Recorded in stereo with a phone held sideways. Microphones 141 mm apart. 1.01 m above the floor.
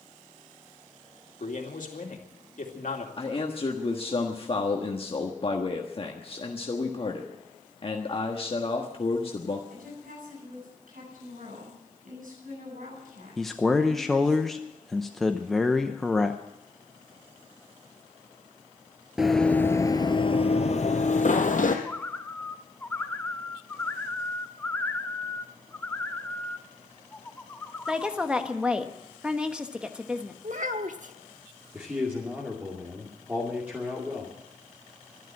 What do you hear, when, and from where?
1.4 s a man speaking: 65° left (ahead or behind), 2.5 m
3.2 s a man speaking: 40° left (ahead or behind), 1.5 m
9.7 s a woman speaking: 75° right (ahead or behind), 9.5 m
13.4 s a man speaking: centre (ahead or behind), 0.8 m
19.2 s running footsteps: 5° right (ahead or behind), 1.2 m; by 21.8 s 65° left (ahead or behind), 2.5 m
21.9 s a bird: 15° left (ahead or behind), 0.9 m
27.9 s a woman speaking: 5° right (ahead or behind), 1.2 m
30.4 s a child speaking: 60° right (ahead or behind), 1.3 m
31.7 s a man speaking: 10° right (ahead or behind), 2.5 m